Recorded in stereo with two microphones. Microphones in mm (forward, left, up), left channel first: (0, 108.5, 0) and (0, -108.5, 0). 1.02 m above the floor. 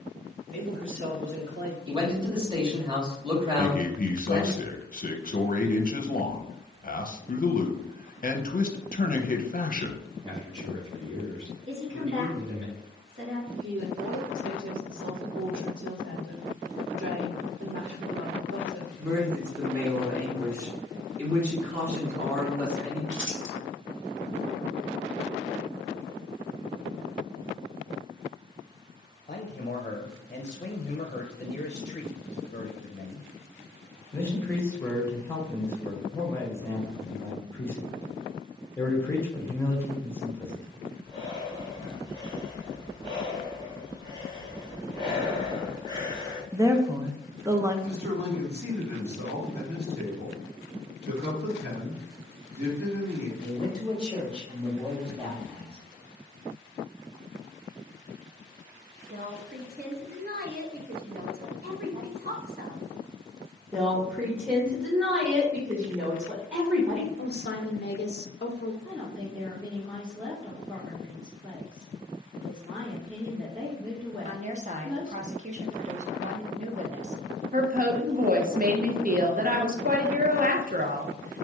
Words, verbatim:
Maybe Christelle was inclined. He went into the station house, looked around. Take a piece of stick, six or eight inches long, pass through the loop, and twist tourniquet fashion. After two or three years. Is he come back? Sit down. He is all status, salted water until tender, drain, the national water. Mirren is the Mayor of English, in which he cautioned Arnold that any. Find him or her, and swing him or her to the nearest tree, was the verdict of men. Mission priests were to help in this work, more by example than by priesthood. They were to preach with humility and simplicity. Therefore, the line. Mister Lincoln seated himself at his table, took up the pen, dipped it in the ink. They went to a church, and the boy was baptized. They'll pretend to deny it because you know it's what everybody talks of. They'll pretend to deny it because you know it's what everybody. Oh, Simon Magus. Oh, I don't think there are many mice left on Farmer Green's place. It's my opinion that they've moved away. On their side, the prosecution produced provided new witness. Her potent voice made me feel that I was quite a hero after all.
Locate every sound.
0.5 s a man speaking: 75° right (ahead or behind), 2 m; by 1.8 s 50° right (ahead or behind), 1.9 m
1.9 s a man speaking: 25° right (ahead or behind), 1.7 m
3.6 s a man speaking: 40° left (ahead or behind), 0.7 m
10.2 s a man speaking: 30° right (ahead or behind), 1.7 m
11.7 s a woman speaking: 70° right (ahead or behind), 1.3 m
13.6 s a woman speaking: 80° right, 2 m
19.0 s a man speaking: 15° right (ahead or behind), 1.0 m
23.1 s crumpling: 60° right (ahead or behind), 2.0 m
29.3 s a man speaking: 35° left (ahead or behind), 0.6 m
34.1 s a man speaking: 10° left (ahead or behind), 1.1 m
41.0 s breathing: 20° right (ahead or behind), 1.4 m
46.5 s a woman speaking: 15° right (ahead or behind), 0.5 m
47.9 s a man speaking: 50° right (ahead or behind), 1.7 m
53.4 s a man speaking: 25° right (ahead or behind), 1.8 m
59.1 s a woman speaking: 45° right (ahead or behind), 0.8 m
63.7 s a woman speaking: 30° right (ahead or behind), 1.3 m
67.2 s a woman speaking: 50° left (ahead or behind), 0.6 m
68.8 s a woman speaking: 65° right (ahead or behind), 1.9 m
74.2 s a woman speaking: 35° right (ahead or behind), 0.7 m
77.5 s a woman speaking: 40° right (ahead or behind), 0.7 m